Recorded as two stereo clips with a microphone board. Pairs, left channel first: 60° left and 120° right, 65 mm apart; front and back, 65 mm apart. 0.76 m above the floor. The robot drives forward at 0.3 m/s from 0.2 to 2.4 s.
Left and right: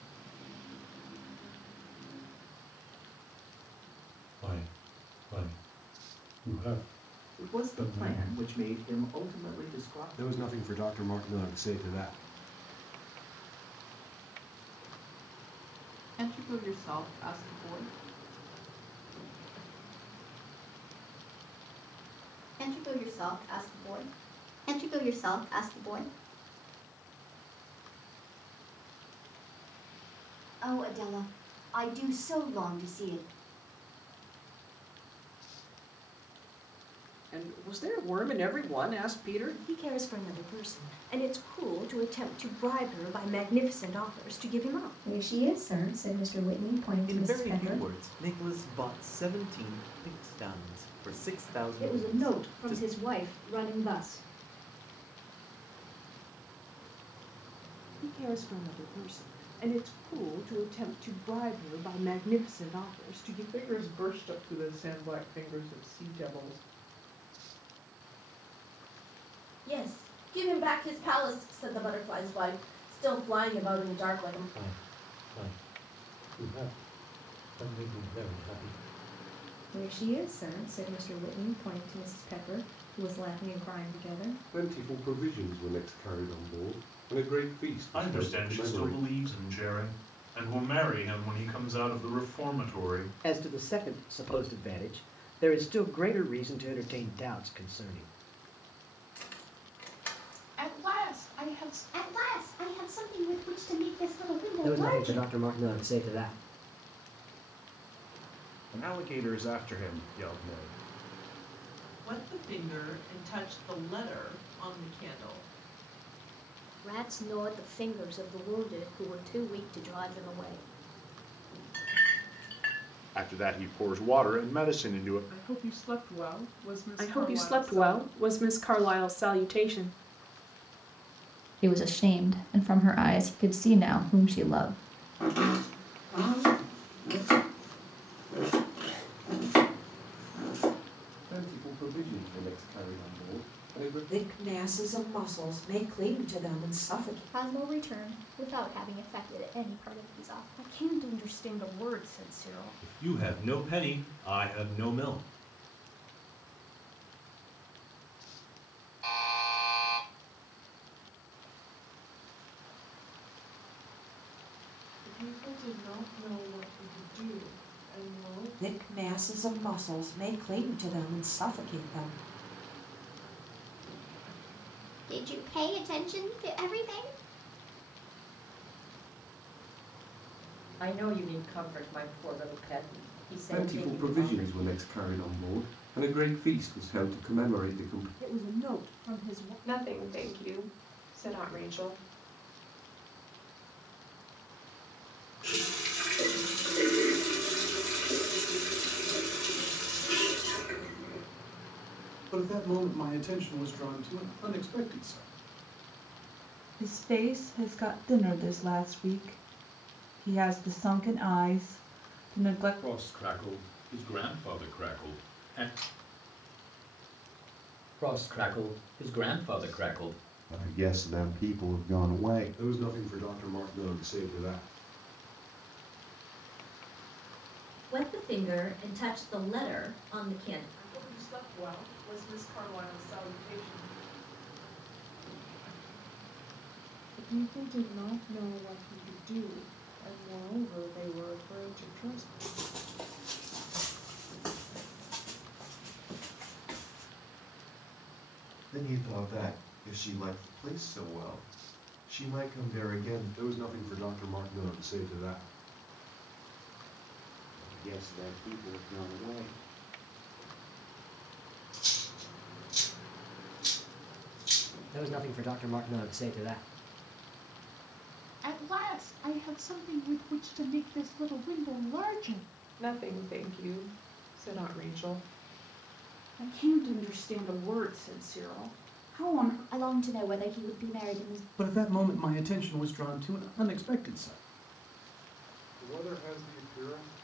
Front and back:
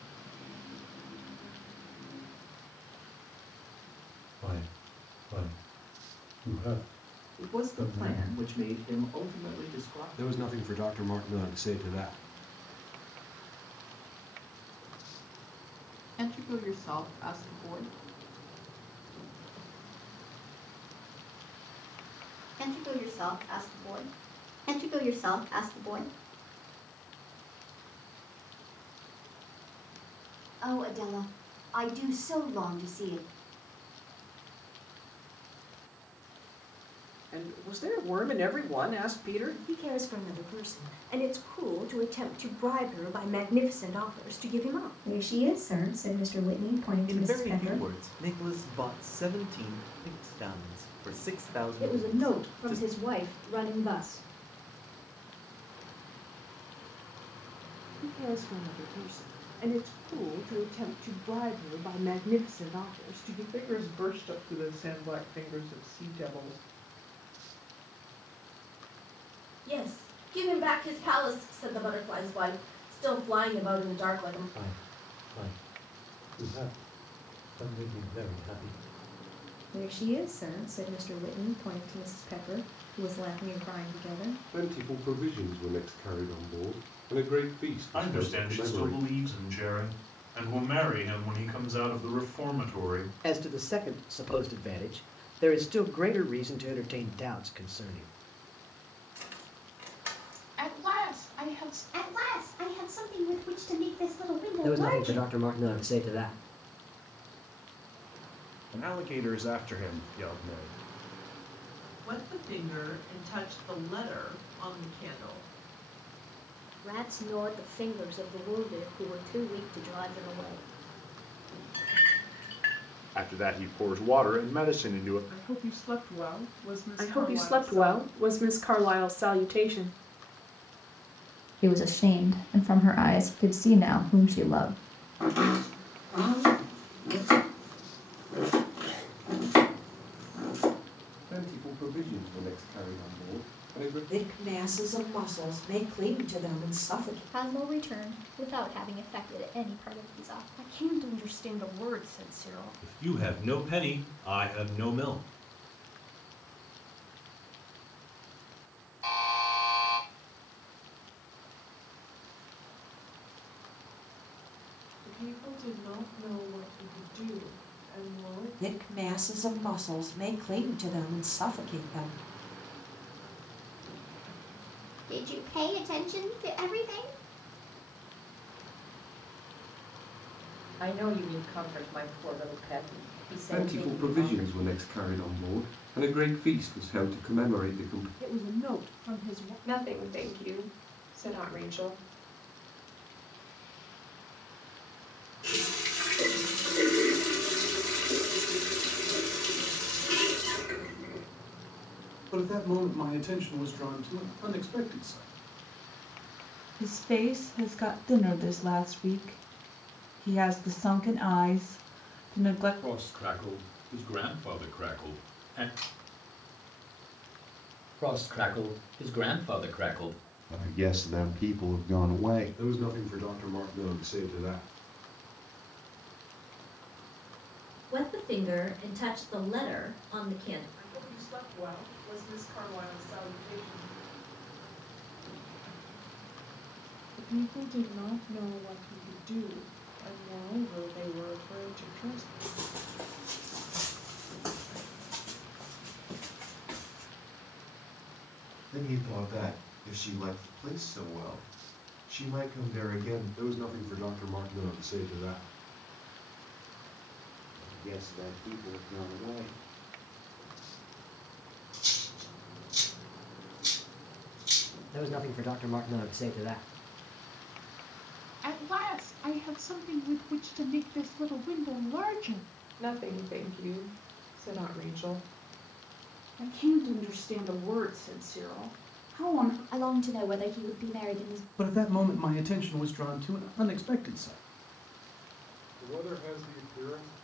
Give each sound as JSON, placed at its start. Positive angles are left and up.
{"t": 4.4, "sound": "a man speaking", "azimuth_deg": 150, "distance_m": 2.5}
{"t": 7.4, "sound": "a man speaking", "azimuth_deg": 180, "distance_m": 1.6}
{"t": 10.2, "sound": "a man speaking", "azimuth_deg": 70, "distance_m": 0.7}
{"t": 16.2, "sound": "a woman speaking", "azimuth_deg": -65, "distance_m": 0.8}
{"t": 22.6, "sound": "a woman speaking", "azimuth_deg": 120, "distance_m": 3.0}
{"t": 24.7, "sound": "a woman speaking", "azimuth_deg": 130, "distance_m": 1.1}
{"t": 30.6, "sound": "a woman speaking", "azimuth_deg": 150, "distance_m": 2.0}
{"t": 37.3, "sound": "a man speaking", "azimuth_deg": 160, "distance_m": 1.0}
{"t": 39.7, "sound": "a woman speaking", "azimuth_deg": 135, "distance_m": 1.0}
{"t": 45.0, "sound": "a woman speaking", "azimuth_deg": -140, "distance_m": 1.4}
{"t": 47.1, "sound": "a man speaking", "azimuth_deg": -150, "distance_m": 0.6}
{"t": 51.8, "sound": "a woman speaking", "azimuth_deg": 150, "distance_m": 2.0}
{"t": 58.0, "sound": "a woman speaking", "azimuth_deg": 165, "distance_m": 0.5}
{"t": 63.5, "sound": "a woman speaking", "azimuth_deg": -145, "distance_m": 0.9}
{"t": 69.7, "sound": "a woman speaking", "azimuth_deg": 120, "distance_m": 3.0}
{"t": 74.5, "sound": "a man speaking", "azimuth_deg": 160, "distance_m": 2.0}
{"t": 79.7, "sound": "a woman speaking", "azimuth_deg": 95, "distance_m": 0.7}
{"t": 84.5, "sound": "a man speaking", "azimuth_deg": 115, "distance_m": 2.5}
{"t": 87.9, "sound": "a man speaking", "azimuth_deg": 135, "distance_m": 2.0}
{"t": 93.2, "sound": "a man speaking", "azimuth_deg": 105, "distance_m": 0.6}
{"t": 99.2, "sound": "keys jangling", "azimuth_deg": 125, "distance_m": 0.8}
{"t": 100.6, "sound": "a man speaking", "azimuth_deg": 175, "distance_m": 1.9}
{"t": 101.9, "sound": "a man speaking", "azimuth_deg": 120, "distance_m": 1.0}
{"t": 104.6, "sound": "a man speaking", "azimuth_deg": -90, "distance_m": 0.9}
{"t": 108.7, "sound": "a man speaking", "azimuth_deg": 80, "distance_m": 0.7}
{"t": 112.0, "sound": "a woman speaking", "azimuth_deg": 150, "distance_m": 3.0}
{"t": 116.8, "sound": "a woman speaking", "azimuth_deg": 135, "distance_m": 0.8}
{"t": 121.7, "sound": "a clink", "azimuth_deg": 125, "distance_m": 0.7}
{"t": 123.2, "sound": "a man speaking", "azimuth_deg": 150, "distance_m": 0.5}
{"t": 125.3, "sound": "a woman speaking", "azimuth_deg": 25, "distance_m": 0.8}
{"t": 127.0, "sound": "a woman speaking", "azimuth_deg": 160, "distance_m": 0.6}
{"t": 131.6, "sound": "a woman speaking", "azimuth_deg": -15, "distance_m": 0.6}
{"t": 135.2, "sound": "chopping", "azimuth_deg": 140, "distance_m": 2.5}
{"t": 141.3, "sound": "a man speaking", "azimuth_deg": -145, "distance_m": 1.0}
{"t": 144.1, "sound": "a woman speaking", "azimuth_deg": 125, "distance_m": 3.0}
{"t": 147.3, "sound": "a woman speaking", "azimuth_deg": -130, "distance_m": 0.6}
{"t": 150.6, "sound": "a woman speaking", "azimuth_deg": 115, "distance_m": 0.8}
{"t": 152.8, "sound": "a man speaking", "azimuth_deg": 95, "distance_m": 1.1}
{"t": 159.0, "sound": "a buzzer", "azimuth_deg": 140, "distance_m": 1.5}
{"t": 165.1, "sound": "a woman speaking", "azimuth_deg": 130, "distance_m": 2.0}
{"t": 168.6, "sound": "a woman speaking", "azimuth_deg": -120, "distance_m": 0.9}
{"t": 175.1, "sound": "a woman speaking", "azimuth_deg": 150, "distance_m": 1.3}
{"t": 180.8, "sound": "a woman speaking", "azimuth_deg": 130, "distance_m": 2.0}
{"t": 183.5, "sound": "a man speaking", "azimuth_deg": -125, "distance_m": 1.1}
{"t": 188.2, "sound": "a woman speaking", "azimuth_deg": -115, "distance_m": 0.9}
{"t": 189.6, "sound": "a woman speaking", "azimuth_deg": 140, "distance_m": 2.5}
{"t": 195.4, "sound": "a running tap", "azimuth_deg": 150, "distance_m": 3.0}
{"t": 202.3, "sound": "a man speaking", "azimuth_deg": 145, "distance_m": 2.5}
{"t": 206.8, "sound": "a woman speaking", "azimuth_deg": -80, "distance_m": 0.5}
{"t": 212.8, "sound": "a man speaking", "azimuth_deg": 125, "distance_m": 1.3}
{"t": 215.8, "sound": "a camera shutter", "azimuth_deg": 130, "distance_m": 1.9}
{"t": 218.0, "sound": "a man speaking", "azimuth_deg": -140, "distance_m": 0.9}
{"t": 220.5, "sound": "a man speaking", "azimuth_deg": -115, "distance_m": 0.7}
{"t": 222.6, "sound": "a man speaking", "azimuth_deg": 145, "distance_m": 2.5}
{"t": 227.9, "sound": "a woman speaking", "azimuth_deg": 150, "distance_m": 2.5}
{"t": 230.8, "sound": "a woman speaking", "azimuth_deg": 135, "distance_m": 3.0}
{"t": 237.2, "sound": "a woman speaking", "azimuth_deg": -150, "distance_m": 1.1}
{"t": 242.4, "sound": "running footsteps", "azimuth_deg": 140, "distance_m": 0.8}
{"t": 248.7, "sound": "a man speaking", "azimuth_deg": 130, "distance_m": 3.0}
{"t": 253.4, "sound": "a man speaking", "azimuth_deg": 150, "distance_m": 2.0}
{"t": 257.6, "sound": "a man speaking", "azimuth_deg": 170, "distance_m": 1.0}
{"t": 261.7, "sound": "a dropped coin", "azimuth_deg": 150, "distance_m": 1.9}
{"t": 264.9, "sound": "a man speaking", "azimuth_deg": -40, "distance_m": 0.6}
{"t": 268.4, "sound": "a man speaking", "azimuth_deg": -125, "distance_m": 0.9}
{"t": 272.8, "sound": "a woman speaking", "azimuth_deg": 170, "distance_m": 1.1}
{"t": 276.4, "sound": "a woman speaking", "azimuth_deg": 170, "distance_m": 0.9}
{"t": 279.7, "sound": "a woman speaking", "azimuth_deg": 95, "distance_m": 0.9}
{"t": 281.6, "sound": "a man speaking", "azimuth_deg": 45, "distance_m": 0.7}
{"t": 285.8, "sound": "a man speaking", "azimuth_deg": 120, "distance_m": 3.0}